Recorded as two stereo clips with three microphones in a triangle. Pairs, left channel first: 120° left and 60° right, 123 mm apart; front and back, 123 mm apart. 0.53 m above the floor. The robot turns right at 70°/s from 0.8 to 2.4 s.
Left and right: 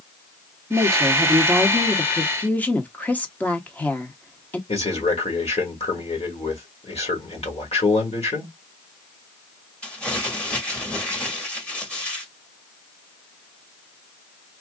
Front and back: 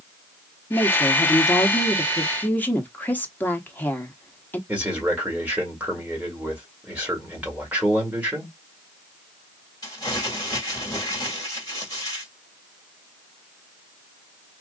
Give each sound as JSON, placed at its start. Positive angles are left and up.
{"t": 0.7, "sound": "a woman speaking", "azimuth_deg": -55, "distance_m": 0.9}
{"t": 4.7, "sound": "a man speaking", "azimuth_deg": 105, "distance_m": 1.8}
{"t": 9.8, "sound": "crumpling", "azimuth_deg": 45, "distance_m": 1.4}